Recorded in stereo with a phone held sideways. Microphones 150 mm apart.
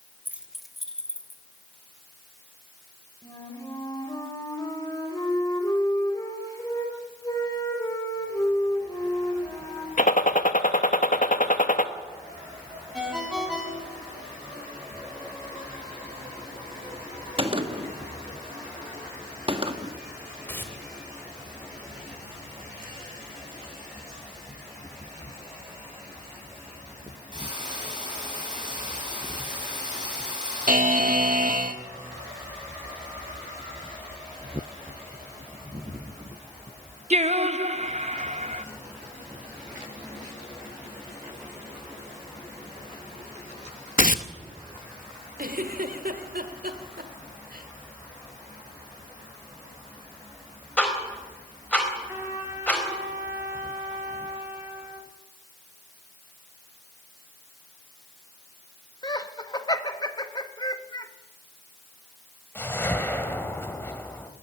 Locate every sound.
0.2 s keys jangling: 10° right (ahead or behind), 1.0 m; by 1.4 s 10° left (ahead or behind), 1.8 m
3.2 s a flute: 25° left (ahead or behind), 3.5 m
10.0 s a gunshot: 60° left (ahead or behind), 1.1 m
12.9 s a ringtone: 5° right (ahead or behind), 3.5 m
17.4 s a gunshot: 35° right (ahead or behind), 1.5 m
20.5 s tearing paper: 15° left (ahead or behind), 1.7 m
27.3 s frying: 30° right (ahead or behind), 7.5 m
30.7 s a buzzer: 65° right (ahead or behind), 1.4 m
37.1 s singing: 50° right (ahead or behind), 0.8 m
44.0 s tearing paper: 65° left (ahead or behind), 0.8 m
45.4 s a giggle: 70° right (ahead or behind), 1.5 m
50.8 s ticking: 10° left (ahead or behind), 4.5 m
52.1 s a trumpet: 15° right (ahead or behind), 6.5 m
59.0 s laughter: 25° left (ahead or behind), 1.5 m
62.5 s a whoosh: 15° left (ahead or behind), 1.9 m